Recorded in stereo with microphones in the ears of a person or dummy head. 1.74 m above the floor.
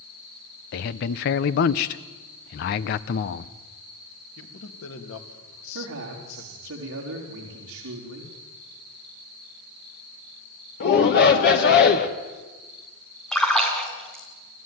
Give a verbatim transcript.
They had been fairly bunched, and I had got them all. It would have been enough. Perhaps, said the other, winking shrewdly. Who goes this way?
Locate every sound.
0.7 s a man speaking: 45° left (ahead or behind), 0.8 m
4.4 s a man speaking: 65° left (ahead or behind), 3 m
5.8 s a man speaking: 70° right (ahead or behind), 4 m
10.8 s a shout: 50° left (ahead or behind), 1.4 m
13.3 s a splash: 5° left (ahead or behind), 4 m